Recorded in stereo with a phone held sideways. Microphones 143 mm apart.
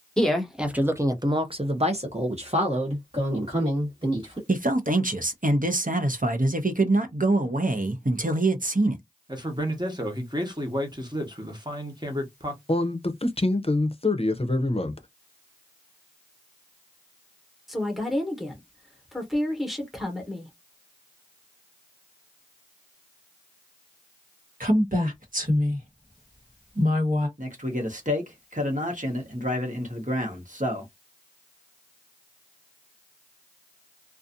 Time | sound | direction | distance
0.2 | a woman speaking | 5° left (ahead or behind) | 0.8 m
4.5 | a man speaking | 70° right (ahead or behind) | 0.6 m
9.3 | a man speaking | 30° right (ahead or behind) | 0.9 m
12.7 | a man speaking | 45° left (ahead or behind) | 0.5 m
17.7 | a woman speaking | centre (ahead or behind) | 1.0 m
24.6 | a woman speaking | 70° right (ahead or behind) | 1.3 m
27.4 | a man speaking | 60° right (ahead or behind) | 1.0 m